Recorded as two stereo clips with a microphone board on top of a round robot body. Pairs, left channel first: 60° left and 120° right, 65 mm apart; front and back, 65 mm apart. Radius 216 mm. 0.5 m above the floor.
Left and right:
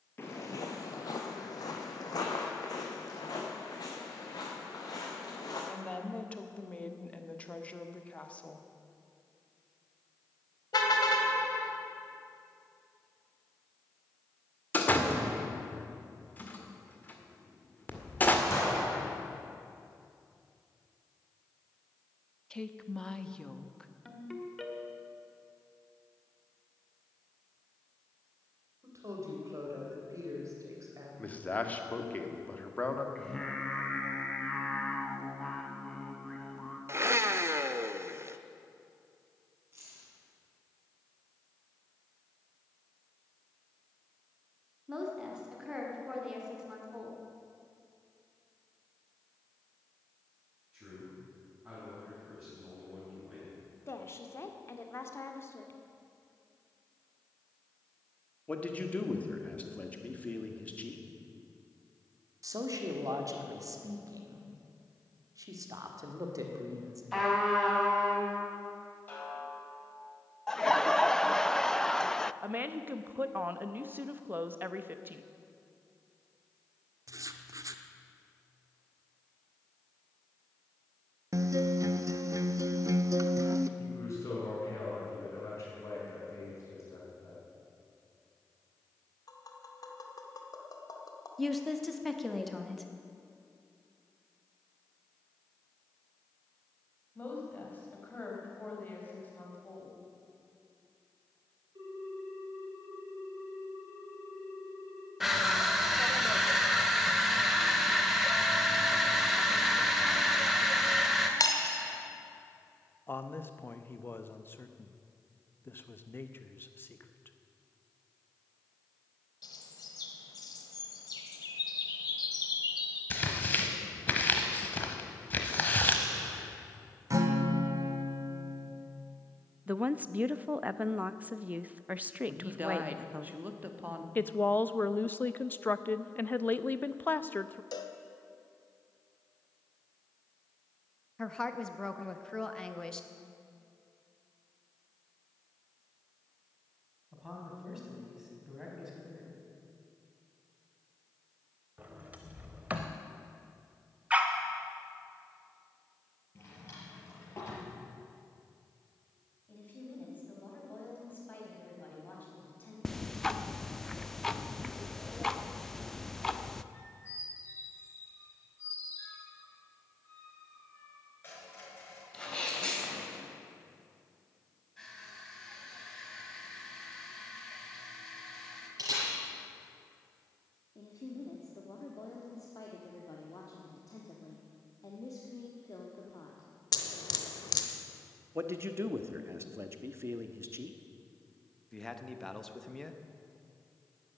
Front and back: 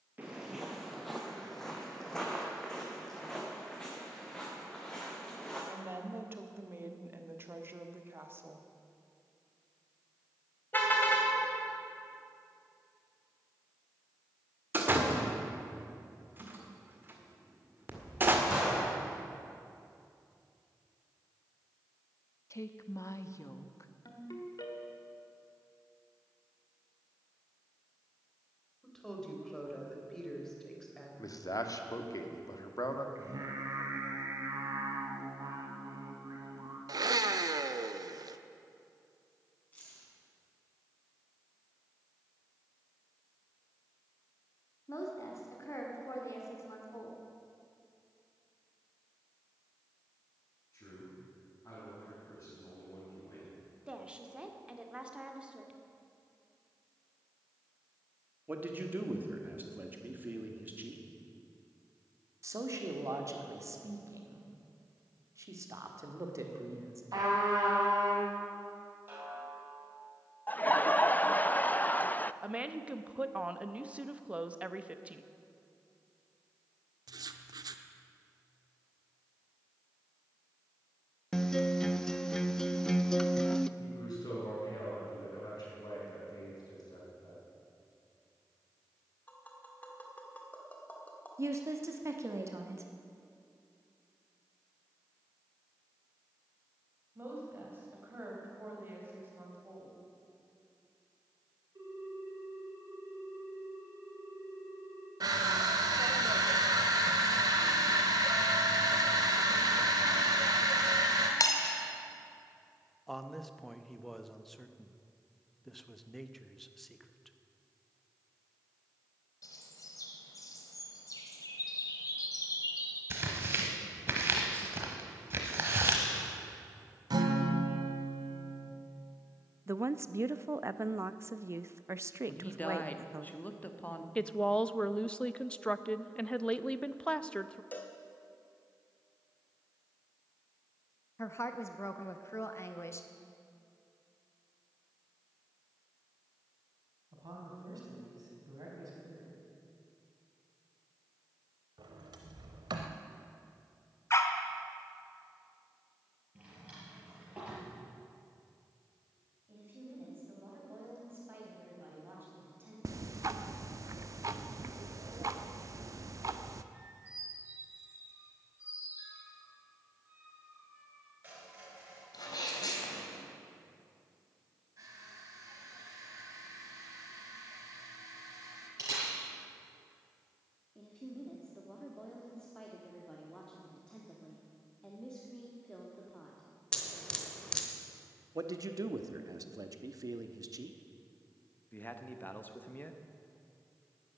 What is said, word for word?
And then they took the maiden and the treasure of the castle. Take my yoke. Who told you, Clodagh, that Peters takes Fanny? Missus Ashe spoke gaily, but her brown eyes... Most deaths occur before they are six months old. True. I'd wondered Chris was only one week away. There, she said, and at last I understood. What did you do with her? Asked Fledgeby, feeling his cheek. Sociologically speaking, she stopped and looked at Prudence. A man who can put on a new suit of clothes every fifteen. He grew still more pale after the collapsing of light that fades just after death. Useless to speculate on it. Most deaths occur before they are six months old. On this point he was uncertain. This was nature's secret. The once beautiful ebon locks of youth are streaked with white. She looked upon its walls were loosely constructed and had lately been plastered through. Her heart was broken with cruel anguish. Upon the first of these, the right was clear. In a few minutes, the water boiled in spite of everybody watching it attentively. In a few minutes, the water boiled in spite of everybody watching it attentively, and Miss Green filled the pot. What did you do with her? Asked Fledgeby, feeling his cheek. Have you had any battles with him yet?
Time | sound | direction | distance
0.2 | footsteps | 110° left | 0.5 m
5.7 | a woman speaking | 125° left | 1.5 m
10.7 | a car horn | 60° left | 2.5 m
14.7 | a door slam | 120° left | 1.9 m
18.5 | a gunshot | 105° left | 6 m
22.5 | a woman speaking | 15° right | 1.2 m
24.1 | a ringtone | 25° right | 1.6 m
28.8 | a woman speaking | 85° right | 3.5 m
31.2 | a man speaking | 5° right | 1.7 m
33.1 | singing | 140° left | 1.3 m
36.9 | a blender | 170° right | 0.9 m
39.7 | keys jangling | 70° right | 5 m
44.9 | a woman speaking | 40° right | 2.0 m
50.7 | a man speaking | 45° right | 5.5 m
53.9 | a woman speaking | 105° left | 1.8 m
58.5 | a man speaking | 125° left | 2 m
62.4 | a man speaking | 145° right | 2.0 m
67.1 | a trumpet | 150° left | 3.5 m
69.1 | a snare drum | 120° left | 5 m
70.5 | laughter | 10° right | 0.7 m
72.4 | a woman speaking | 130° right | 1.1 m
77.1 | writing | 160° right | 0.7 m
81.3 | a guitar | 85° right | 0.6 m
83.8 | a man speaking | 15° left | 6 m
89.3 | tapping | 65° left | 2 m
91.4 | a woman speaking | 145° left | 1.3 m
97.2 | a woman speaking | 120° left | 4 m
101.8 | a ringtone | 140° right | 7 m
105.2 | crushing | 155° left | 0.6 m
111.4 | breaking glass | 30° left | 1.4 m
113.1 | a man speaking | 85° left | 1.2 m
119.4 | a bird | 40° left | 0.8 m
123.1 | tearing paper | 120° left | 1.1 m
127.1 | a guitar | 160° right | 1.2 m
129.7 | a woman speaking | 175° right | 0.8 m
132.3 | a woman speaking | 60° right | 1.4 m
134.2 | a woman speaking | 55° left | 0.7 m
137.7 | a cowbell | 65° left | 0.9 m
141.2 | a woman speaking | 15° right | 1.0 m
147.1 | a man speaking | 155° left | 4.5 m
151.8 | a sliding door | 170° left | 0.6 m
154.1 | a dog barking | 50° right | 0.8 m
156.3 | a drawer | 110° left | 4.5 m
159.5 | a woman speaking | 120° left | 4 m
162.8 | ticking | 145° left | 0.7 m
166.7 | a squeak | 115° left | 5.5 m
172.1 | a sneeze | 20° right | 3.5 m
174.8 | crushing | 140° left | 2.5 m
178.8 | a camera shutter | 140° right | 5.5 m
180.8 | a woman speaking | 75° left | 1.8 m
186.7 | dripping | 75° left | 1.1 m
188.3 | a man speaking | 165° right | 1.2 m
191.7 | a man speaking | 15° right | 1.4 m